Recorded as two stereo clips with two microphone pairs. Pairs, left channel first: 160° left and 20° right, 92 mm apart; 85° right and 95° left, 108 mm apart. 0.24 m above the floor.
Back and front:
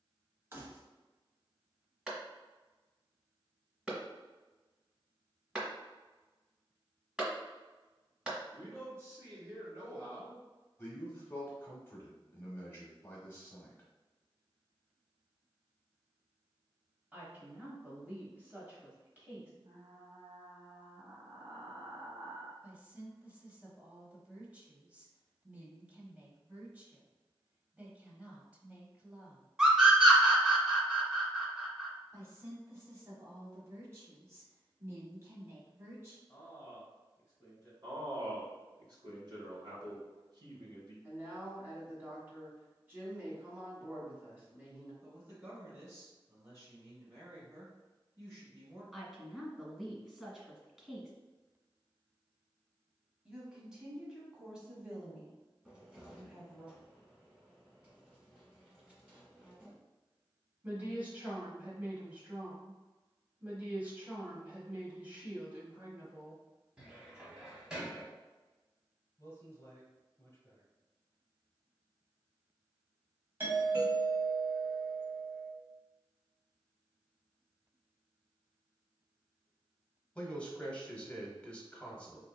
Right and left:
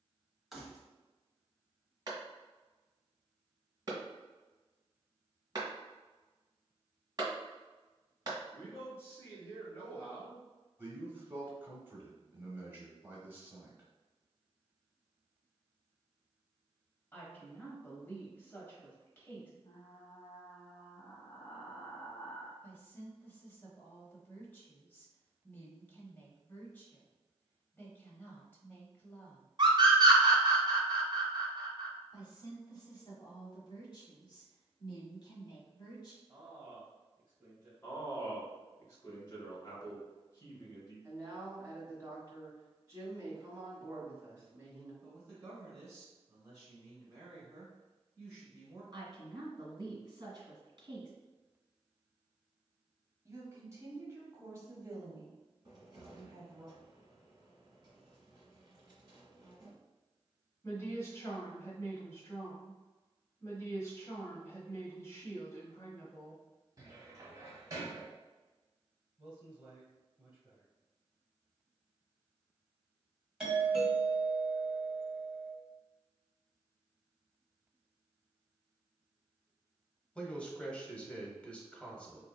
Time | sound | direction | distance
0.5 | keys jangling | 10° left | 0.9 m
2.1 | a clap | 60° left | 1.5 m
8.5 | a man speaking | 35° right | 1.6 m
10.8 | a man speaking | 135° left | 1.1 m
17.1 | a woman speaking | 50° right | 1.4 m
19.6 | frying | 40° right | 1.0 m
22.6 | a woman speaking | 55° right | 0.9 m
29.6 | a scream | 60° left | 1.8 m
32.1 | a woman speaking | 65° right | 1.5 m
36.3 | a man speaking | 100° left | 1.5 m
37.8 | a man speaking | 30° right | 1.6 m
41.0 | a man speaking | 45° left | 1.9 m
45.0 | a man speaking | 40° left | 1.9 m
48.9 | a woman speaking | 65° left | 1.7 m
53.2 | a woman speaking | 60° left | 1.1 m
55.6 | a cupboard door | 60° left | 1.5 m
60.6 | a woman speaking | 70° right | 1.0 m
66.8 | a cupboard door | 60° left | 1.0 m
69.2 | a man speaking | 160° left | 1.7 m
73.4 | a doorbell | 20° left | 1.7 m
80.2 | a man speaking | 145° right | 1.0 m